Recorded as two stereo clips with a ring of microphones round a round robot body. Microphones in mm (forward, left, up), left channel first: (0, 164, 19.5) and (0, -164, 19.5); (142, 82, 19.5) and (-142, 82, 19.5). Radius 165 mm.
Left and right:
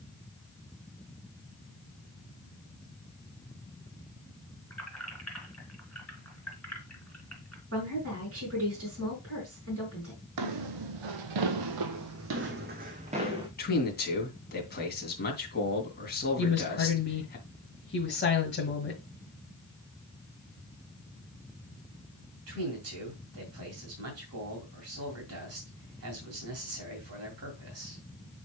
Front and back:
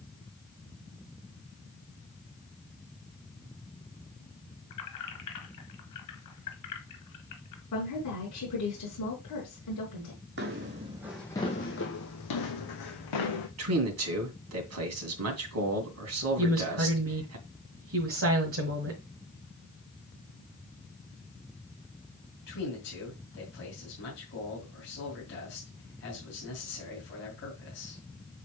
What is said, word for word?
From her bag, she produced a small purse and opened it. Between the two, they placed as much gold or silver dust. You must pardon me. He was silent a moment. Between the two, they placed as much gold or silver dust as was necessary for their purpose.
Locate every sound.
4.7 s keys jangling: straight ahead, 2.5 m
7.7 s a woman speaking: 40° right, 4.5 m
10.4 s footsteps: 120° right, 1.1 m; by 13.5 s 15° right, 1.7 m
13.6 s a man speaking: 150° left, 2.5 m
16.4 s a woman speaking: 145° left, 2 m
22.5 s a man speaking: 50° right, 2.5 m